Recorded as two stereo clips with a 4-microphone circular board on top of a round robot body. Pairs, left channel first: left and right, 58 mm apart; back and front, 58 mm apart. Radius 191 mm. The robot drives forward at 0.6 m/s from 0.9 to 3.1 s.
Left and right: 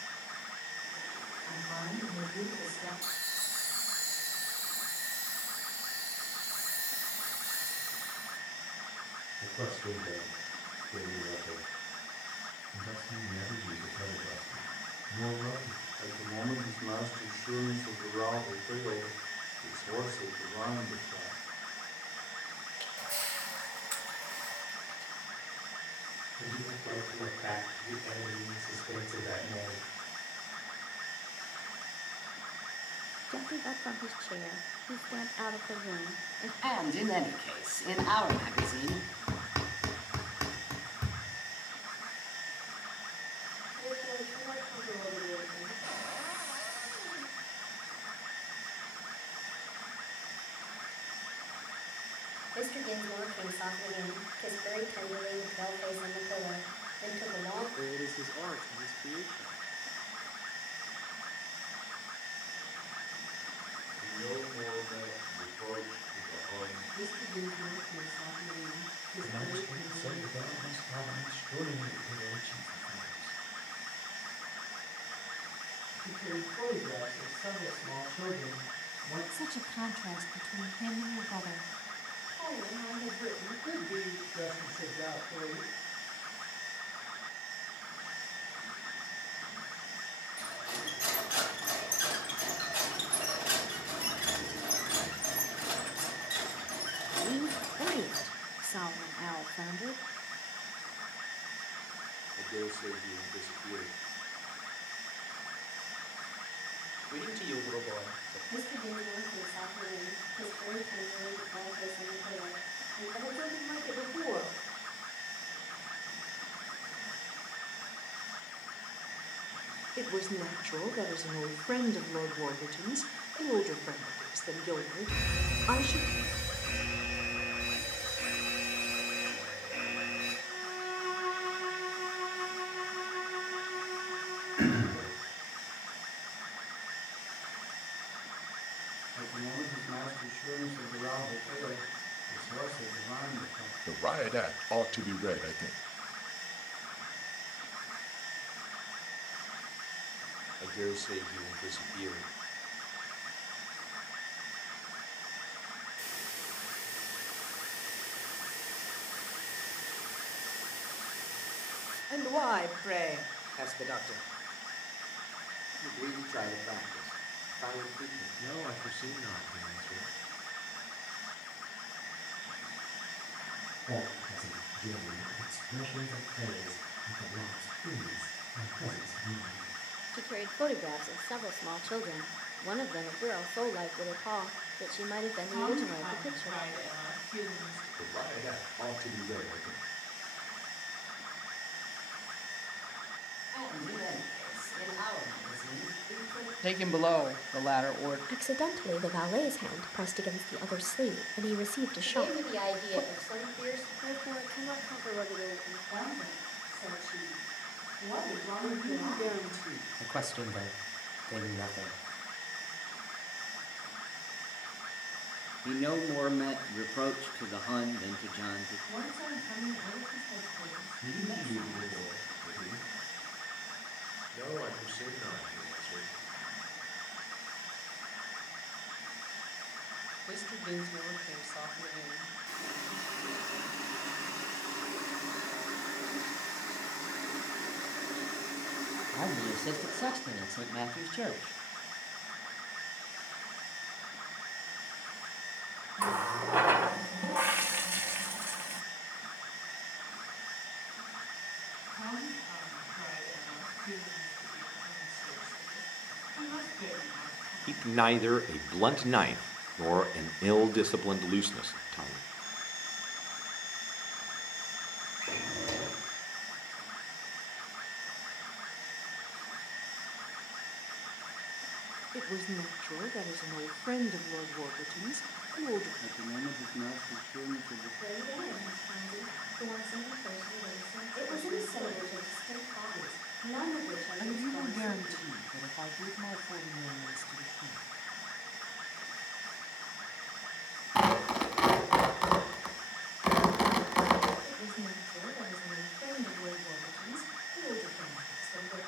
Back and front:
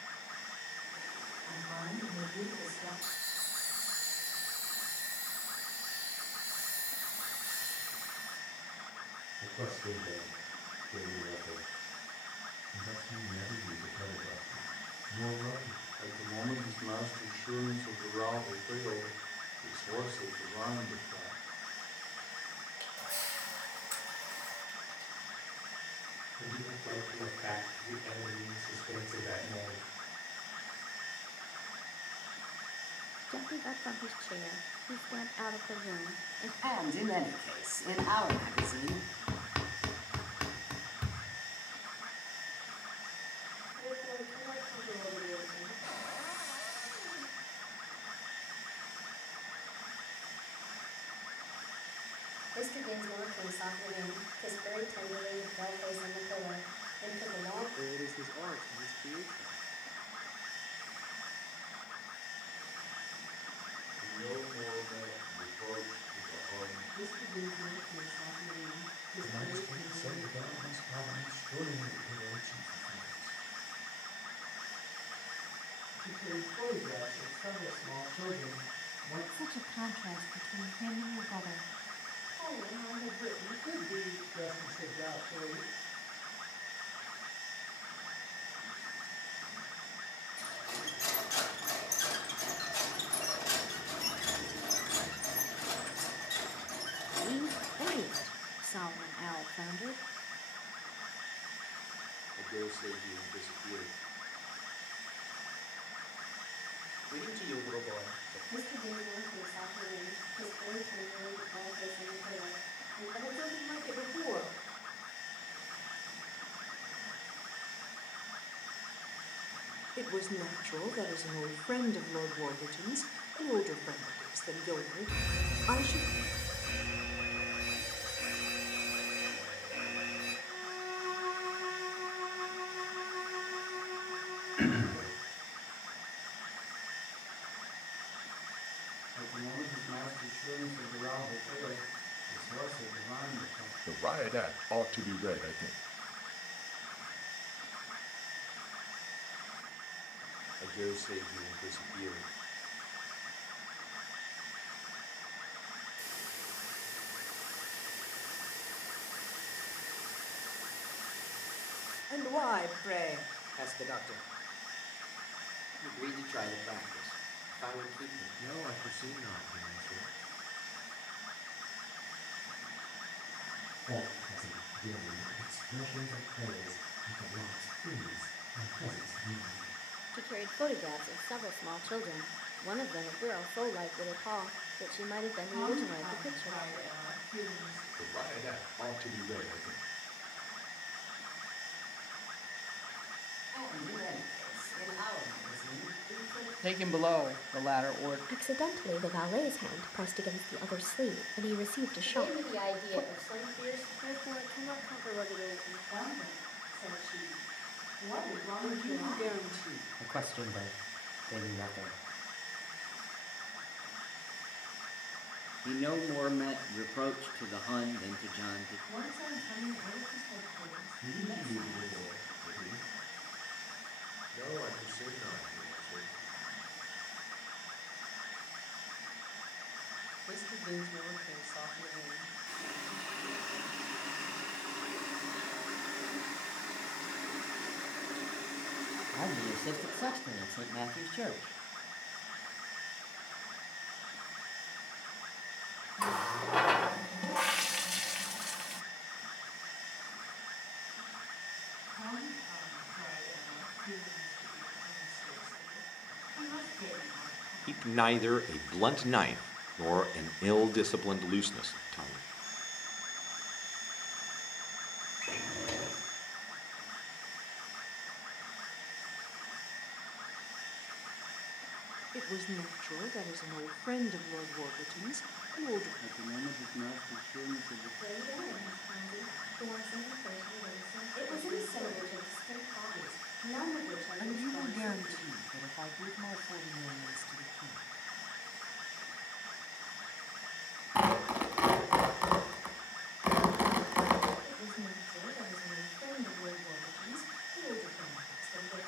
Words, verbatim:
Question that daily record. Investment strategy to telegraph. More rapid. At the moment his master assurance of the route will fail, his horses will run the track. When you would like to look back, the enemy suspects of that man. Jumping up from his chair, he went out of the room. And in any case, in our magazine, Mister Dinsmore came softly in, kissed very tenderly the pale face on the pillow, then took a long... It is his art and his creation. No more about the approach to the home. Mister Dinsmore came softly in, kissed very tenderly... said that God must have an extraordinary relation to things. He carried photographs of several small children. What such a contrast between him and your brother. Oh, and I have written, it could be Justice of Doubt for you. He's brilliant, Solomon Owl thundered. I dare say you have disappeared. Reading to you, little boy. Mister Dinsmore came softly in, his very tenderly the pale face on the pillow. I've never done something like it before. It was natural that as an old friend of Lord Warburton's, an older friend of his than Gilbert, I should... The riot act ought to be read, I think. I dare say you will disappear. And why, pray? Asked the doctor. You agreed to try the practice. Final treatment. No, I perceive not, he answered. Well, as a daily expressions of praise with the lots trees and presents of meaning. She carried photographs of several small children, one of them a girl so like little Paul that she might have been the original of the picture. The riot act ought to be read, I think. And in any case, in our magazine, take him below, the latter ordered. Accidentally, the valet's hand pressed against the other's sleeve, and he received a shock. The idea of some fears, therefore I cannot conquer what it is. Well, said she, what is wrong with you? Guarantee. I questioned them. They knew nothing. He no more met reproach to the Hun than to John did. Once on coming out of his headquarters, he met you before. No, I perceive not, he answered. Mister Dinsmore came softly in. I'm the assistant sexton at Saint Matthew's Church. Keep neither a blunt knife nor an ill-disciplined looseness of tongue. It was natural that as an old friend of Lord Warburton's, an older... At the moment his master assured me to the... Very well, Miss County, who wants any person listen. It was in a series of distinct bodies, none of which I... And you will guarantee that if I give my forty millions to the king... It was natural that as an old friend of Lord Warburton's, an older friend of his,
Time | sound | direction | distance
1.5 | a woman speaking | 35° right | 7 m
3.0 | laughter | 55° right | 4 m
9.4 | a man speaking | 20° right | 4.5 m
12.7 | a man speaking | 35° right | 6 m
16.0 | a man speaking | 75° right | 3 m
22.8 | a camera shutter | 50° right | 5.5 m
26.4 | a man speaking | 75° right | 3.5 m
33.3 | a woman speaking | 140° right | 0.8 m
36.6 | a man speaking | 20° right | 1.7 m
38.0 | hammering | 70° right | 1.9 m
43.8 | a man speaking | 30° right | 3.5 m
45.8 | a cupboard door | 145° right | 1.0 m
52.5 | a woman speaking | 35° right | 2.5 m
57.8 | a man speaking | straight ahead | 1.2 m
64.0 | a man speaking | 40° right | 6 m
67.0 | a woman speaking | 25° right | 4.5 m
69.2 | a man speaking | 35° right | 2.0 m
76.0 | a woman speaking | 45° right | 5.5 m
79.3 | a woman speaking | 10° left | 1.1 m
82.3 | a woman speaking | 50° right | 3.5 m
83.6 | a woman speaking | 25° right | 5 m
90.4 | cutlery clinking | 155° right | 2.5 m
97.2 | a woman speaking | 130° right | 0.8 m
102.4 | a man speaking | 135° right | 1.4 m
107.1 | a man speaking | 170° right | 1.7 m
108.5 | a woman speaking | 35° right | 4.5 m
113.1 | a woman speaking | 145° right | 2.5 m
120.0 | a woman speaking | 160° right | 1.4 m
125.1 | an alarm | 50° right | 6.5 m
130.4 | a violin | 20° right | 3 m
134.6 | throat clearing | 105° right | 2.5 m
139.2 | a man speaking | 45° right | 4 m
143.9 | a man speaking | 5° left | 0.8 m
150.6 | a man speaking | straight behind | 1.1 m
156.0 | a hiss | 50° right | 6.5 m
162.1 | a man speaking | 165° right | 1.2 m
165.8 | a man speaking | 95° right | 2.5 m
168.4 | a man speaking | 150° left | 1.6 m
173.9 | a man speaking | 25° right | 4.5 m
180.1 | a woman speaking | 35° right | 0.9 m
185.5 | a woman speaking | 30° right | 5.5 m
188.0 | a man speaking | 110° right | 2 m
193.5 | a man speaking | 55° right | 4 m
196.6 | a woman speaking | 35° left | 0.8 m
198.3 | a woman speaking | 160° left | 0.8 m
202.0 | a woman speaking | 170° right | 2.5 m
204.0 | a man speaking | 140° right | 1.1 m
205.9 | a woman speaking | 110° right | 3 m
208.6 | a woman speaking | 75° right | 1.7 m
210.0 | a man speaking | straight ahead | 1.2 m
215.7 | a man speaking | 140° left | 1.3 m
218.9 | a woman speaking | 50° right | 3.5 m
221.0 | a man speaking | 35° right | 4.5 m
224.3 | a man speaking | 160° left | 2.5 m
230.3 | a woman speaking | straight behind | 1.5 m
232.5 | a running tap | 75° right | 2.5 m
239.1 | a man speaking | 150° left | 1.1 m
246.0 | a running tap | 85° right | 0.8 m
251.9 | a woman speaking | 55° right | 6.5 m
257.7 | a man speaking | 120° right | 0.8 m
262.4 | a phone ringing | 20° right | 5.5 m
265.2 | a drawer | 125° right | 1.6 m
272.1 | a woman speaking | 120° right | 0.8 m
276.0 | a man speaking | 135° left | 1.3 m
278.0 | a woman speaking | 165° right | 2.5 m
281.1 | a woman speaking | 135° right | 2.5 m
284.2 | a woman speaking | 145° left | 1.0 m
290.9 | tearing paper | 15° right | 1.6 m
294.4 | a woman speaking | 50° right | 3.5 m